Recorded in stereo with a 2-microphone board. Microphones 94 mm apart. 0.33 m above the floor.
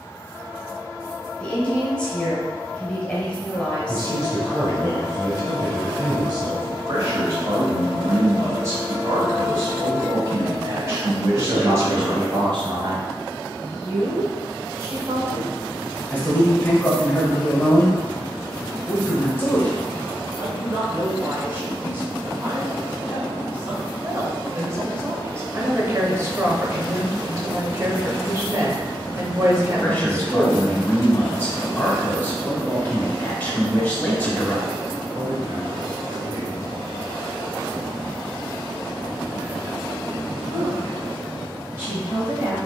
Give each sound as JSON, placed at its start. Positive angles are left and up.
{"t": 1.4, "sound": "a woman speaking", "side_deg": 15, "distance_m": 1.1}
{"t": 3.9, "sound": "a man speaking", "side_deg": 20, "distance_m": 1.4}
{"t": 6.9, "sound": "a man speaking", "side_deg": -35, "distance_m": 1.3}
{"t": 11.3, "sound": "a man speaking", "side_deg": -55, "distance_m": 1.6}
{"t": 13.6, "sound": "a woman speaking", "side_deg": -35, "distance_m": 1.3}
{"t": 16.1, "sound": "a man speaking", "side_deg": 20, "distance_m": 1.2}
{"t": 20.4, "sound": "a man speaking", "side_deg": -20, "distance_m": 1.5}
{"t": 24.0, "sound": "a woman speaking", "side_deg": -30, "distance_m": 0.9}
{"t": 25.5, "sound": "a woman speaking", "side_deg": -30, "distance_m": 1.0}
{"t": 29.8, "sound": "a man speaking", "side_deg": 20, "distance_m": 1.2}
{"t": 35.1, "sound": "a man speaking", "side_deg": -50, "distance_m": 2.0}
{"t": 40.5, "sound": "a woman speaking", "side_deg": -25, "distance_m": 1.8}